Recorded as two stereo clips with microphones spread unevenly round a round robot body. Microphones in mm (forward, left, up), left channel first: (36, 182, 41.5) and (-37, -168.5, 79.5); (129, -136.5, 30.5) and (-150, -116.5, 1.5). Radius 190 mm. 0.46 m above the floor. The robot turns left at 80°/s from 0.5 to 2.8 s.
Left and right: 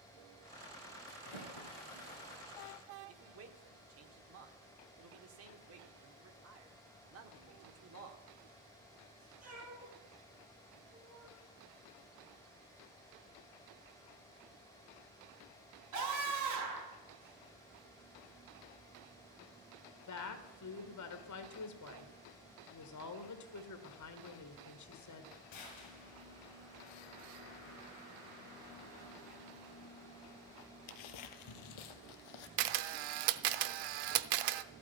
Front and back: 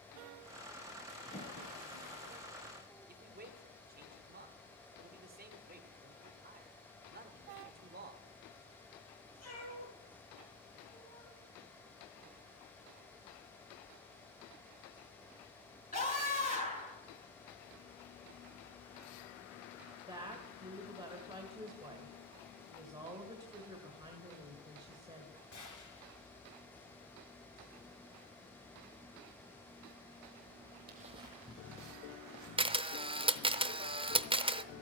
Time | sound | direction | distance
1.1 | a splash | 95° left | 6.5 m
3.1 | a man speaking | 145° right | 1.4 m
9.4 | a cat meowing | 35° right | 5 m
15.9 | a scream | 65° right | 6 m
20.1 | a woman speaking | 100° left | 1.6 m
25.5 | a gunshot | 45° left | 3.5 m
30.9 | footsteps | 115° left | 0.7 m
32.6 | a camera shutter | 115° right | 0.8 m